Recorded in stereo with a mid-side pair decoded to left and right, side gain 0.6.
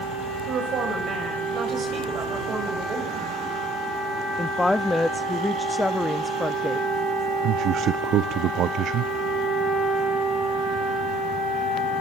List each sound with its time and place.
0.5 s a woman speaking: 45° right, 6.5 m
4.4 s a woman speaking: 10° left, 0.6 m
7.4 s a man speaking: 55° right, 0.8 m